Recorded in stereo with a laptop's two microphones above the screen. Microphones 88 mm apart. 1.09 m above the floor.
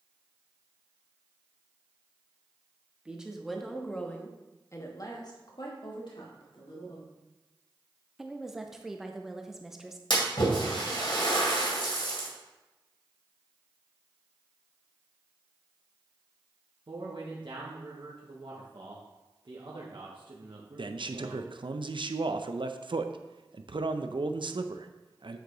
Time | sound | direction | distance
3.0 | a woman speaking | 10° right (ahead or behind) | 1.4 m
8.2 | a woman speaking | 5° right (ahead or behind) | 0.6 m
10.1 | a splash | 70° left (ahead or behind) | 2 m
16.9 | a man speaking | 65° right (ahead or behind) | 1.1 m
20.8 | a man speaking | 65° right (ahead or behind) | 0.5 m